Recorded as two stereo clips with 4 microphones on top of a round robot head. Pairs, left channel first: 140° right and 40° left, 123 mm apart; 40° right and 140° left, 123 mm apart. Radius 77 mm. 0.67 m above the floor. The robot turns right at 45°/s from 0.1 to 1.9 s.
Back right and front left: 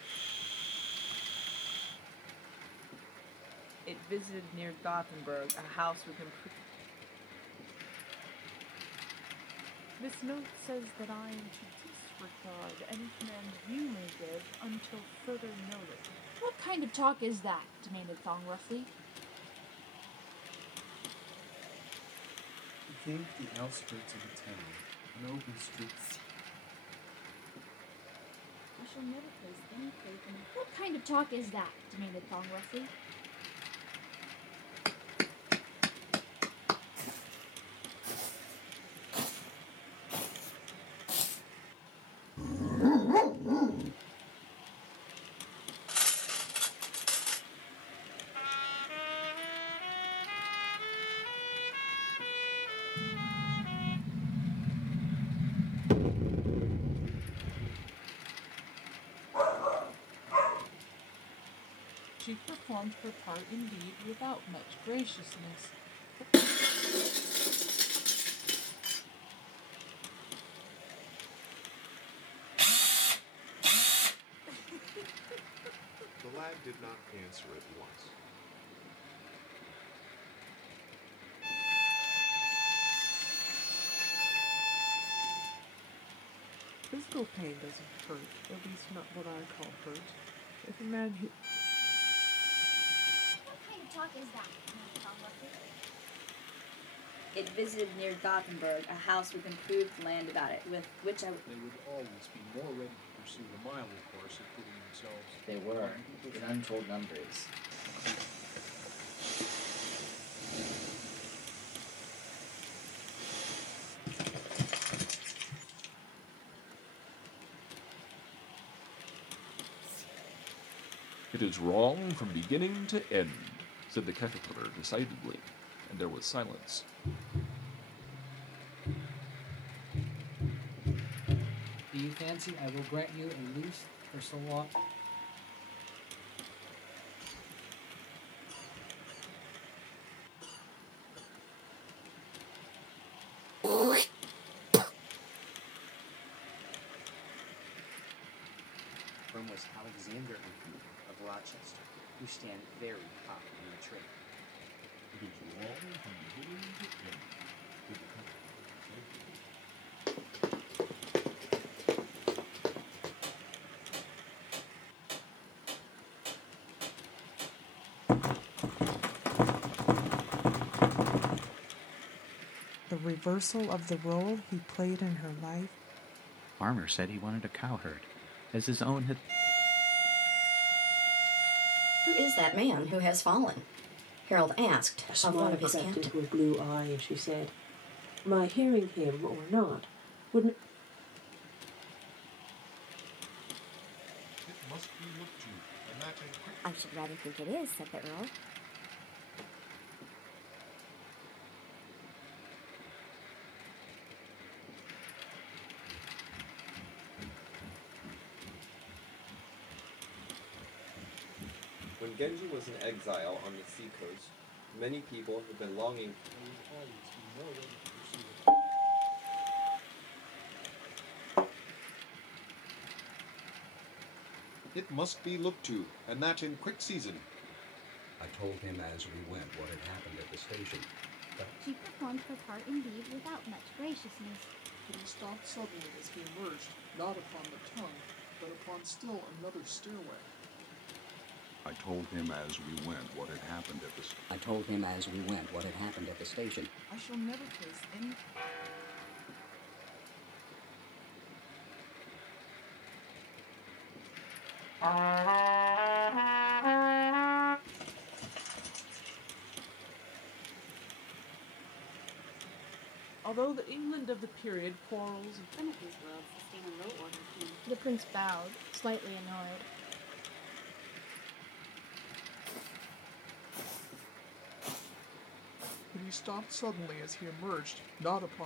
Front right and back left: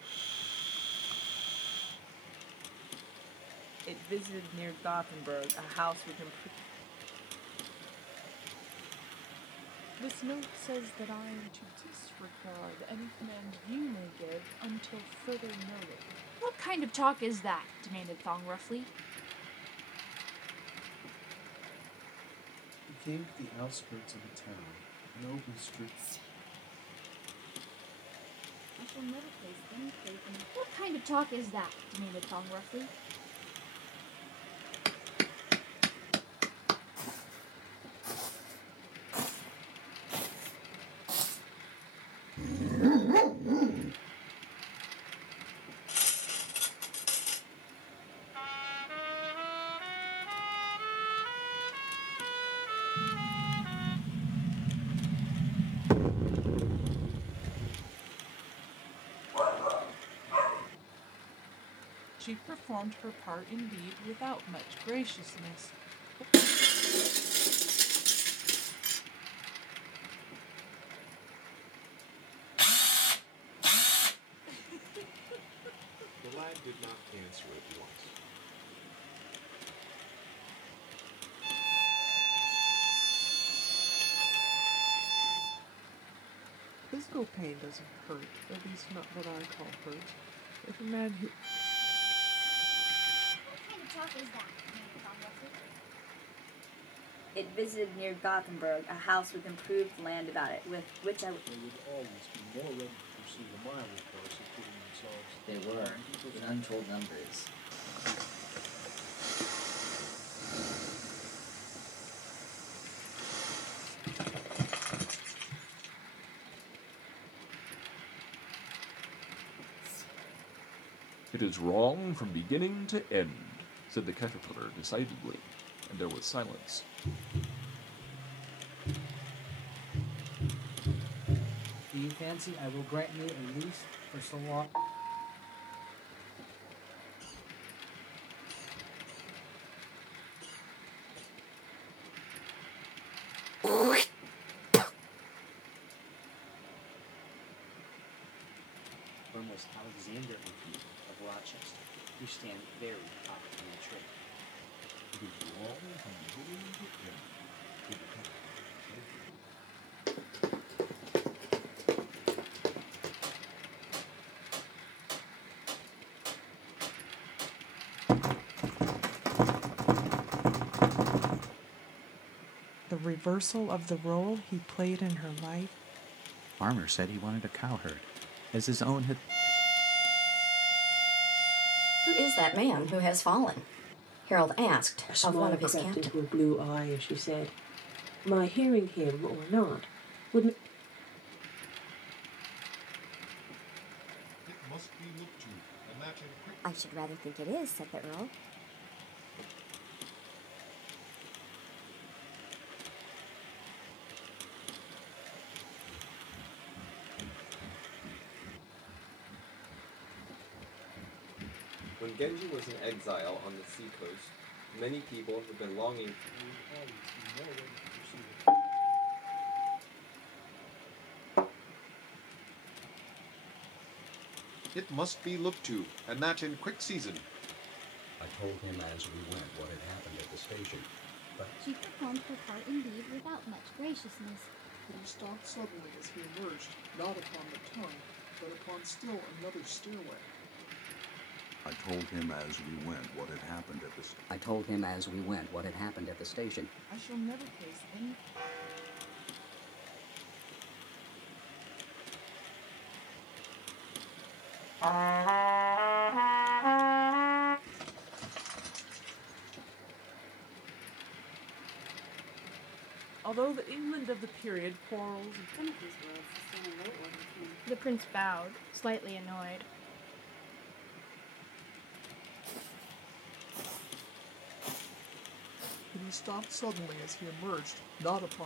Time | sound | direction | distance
3.9 | a woman speaking | 95° left | 0.7 m
5.5 | cutlery clinking | 130° left | 0.7 m
10.0 | a woman speaking | 115° left | 0.7 m
16.4 | a woman speaking | 45° left | 0.8 m
22.9 | a man speaking | 25° right | 1.4 m
26.0 | whispering | 140° left | 0.6 m
28.8 | a woman speaking | 175° right | 0.8 m
30.6 | a woman speaking | 170° right | 0.8 m
34.9 | a clap | 110° left | 0.9 m
37.0 | footsteps | 15° left | 1.6 m
42.4 | a dog barking | 150° left | 1.2 m
45.9 | cutlery clinking | 55° right | 0.7 m
48.3 | a trumpet | 140° right | 1.9 m
53.0 | an explosion | 70° left | 0.8 m
59.3 | a shout | 80° right | 2 m
62.2 | a woman speaking | 125° right | 0.9 m
66.3 | breaking glass | 140° left | 1.1 m
72.6 | a drill | 5° left | 2 m
74.5 | a giggle | 35° right | 1.5 m
76.2 | a man speaking | 130° left | 1.4 m
81.4 | a violin | 120° left | 0.8 m
86.9 | a woman speaking | 100° left | 0.8 m
91.4 | a violin | 130° right | 0.9 m
93.5 | a woman speaking | 75° right | 1.9 m
97.3 | a woman speaking | 115° right | 1.3 m
101.5 | a man speaking | 60° right | 1.3 m
105.5 | a man speaking | 35° right | 1.9 m
107.7 | breathing | 80° left | 0.6 m
114.1 | crumpling | 115° right | 0.7 m
119.8 | whispering | 30° right | 1.1 m
121.3 | a man speaking | 90° right | 0.7 m
127.0 | tapping | 25° right | 2.5 m
131.9 | a man speaking | 105° right | 1.5 m
134.7 | a piano | 120° right | 1.1 m
137.2 | a cough | 55° right | 2 m
143.6 | throat clearing | 40° left | 0.6 m
149.3 | a man speaking | 20° right | 1.7 m
155.1 | a man speaking | 35° left | 1.4 m
160.1 | running footsteps | 60° right | 1.6 m
163.2 | a gunshot | 85° left | 0.9 m
168.1 | a rattle | 170° left | 0.8 m
172.9 | a woman speaking | 145° right | 0.7 m
176.6 | a man speaking | 110° left | 0.5 m
179.3 | a violin | 15° left | 0.6 m
182.1 | a woman speaking | 5° left | 1.7 m
185.1 | a woman speaking | straight ahead | 1.4 m
194.5 | a man speaking | 55° right | 2.5 m
196.6 | a woman speaking | 105° left | 0.5 m
199.4 | a snare drum | 60° right | 1.9 m
205.9 | breathing | 125° left | 1.3 m
212.0 | a man speaking | 5° right | 1.9 m
216.3 | a man speaking | 25° right | 2 m
218.5 | a piano | 15° left | 0.6 m
221.4 | a thud | 50° right | 1.9 m
224.8 | a man speaking | 125° right | 1.3 m
228.2 | a man speaking | 5° right | 2 m
231.6 | a woman speaking | 120° left | 0.6 m
234.9 | a woman speaking | 10° right | 1.3 m
241.7 | a man speaking | 30° right | 0.7 m
244.3 | a man speaking | 10° left | 0.8 m
246.9 | a woman speaking | 130° left | 1.0 m
248.3 | a bell | 155° left | 1.2 m
254.8 | a trumpet | 100° right | 0.6 m
257.7 | crumpling | 135° right | 1.9 m
263.2 | a woman speaking | 160° right | 0.8 m
265.6 | a woman speaking | 55° right | 2 m
267.7 | a woman speaking | 30° left | 0.8 m
272.4 | footsteps | 165° left | 1.2 m
275.9 | a woman speaking | 65° right | 0.8 m